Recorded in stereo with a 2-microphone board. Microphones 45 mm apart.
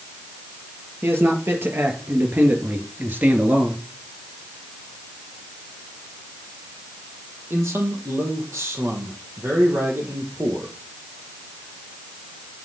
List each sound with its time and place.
1.0 s a man speaking: 60° right (ahead or behind), 3.5 m; by 3.8 s 40° right (ahead or behind), 2.5 m
7.5 s a man speaking: 70° right (ahead or behind), 4 m